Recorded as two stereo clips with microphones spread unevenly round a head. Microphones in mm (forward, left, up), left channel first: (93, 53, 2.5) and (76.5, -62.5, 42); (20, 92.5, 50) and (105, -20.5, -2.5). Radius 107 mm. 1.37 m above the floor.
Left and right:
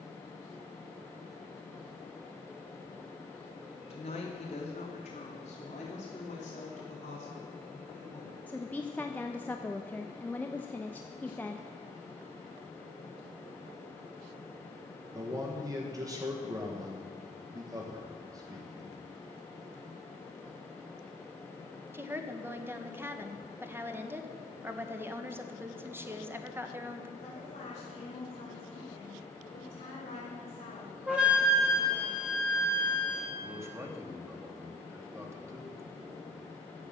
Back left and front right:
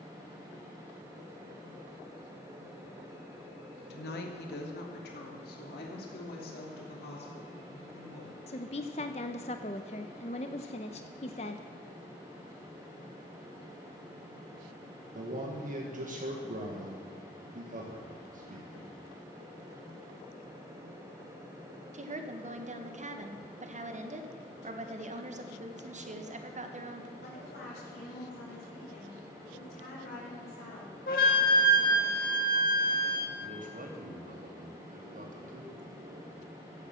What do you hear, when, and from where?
3.9 s a woman speaking: 140° left, 1.6 m; by 8.4 s 130° left, 4.5 m
8.5 s a woman speaking: 170° left, 0.7 m
15.1 s a man speaking: 35° right, 1.7 m
21.9 s a woman speaking: 25° right, 1.6 m
27.2 s a woman speaking: 130° left, 5 m
31.1 s a flute: straight behind, 0.9 m
33.4 s a man speaking: 30° right, 3 m